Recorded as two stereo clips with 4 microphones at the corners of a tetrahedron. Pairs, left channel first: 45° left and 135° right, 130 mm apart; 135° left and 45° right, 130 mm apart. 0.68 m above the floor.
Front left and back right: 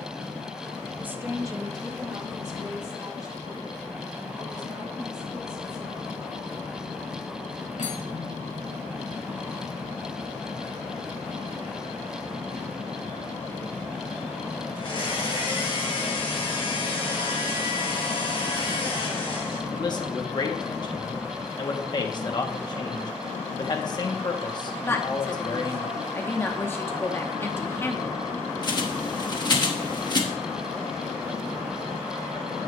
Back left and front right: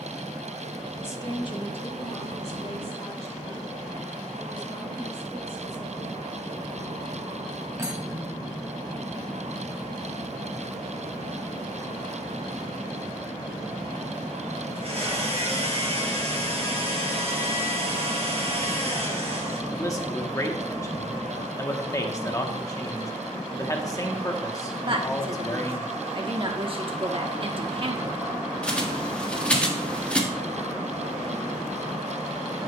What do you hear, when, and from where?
1.0 s a woman speaking: 165° left, 0.8 m; by 6.5 s 170° left, 7 m
7.8 s cutlery clinking: 20° left, 2 m
14.8 s a blender: 5° right, 2.5 m
19.7 s a man speaking: 85° left, 1.1 m
24.9 s a woman speaking: 20° right, 1.1 m
28.6 s a bird: 60° left, 1.3 m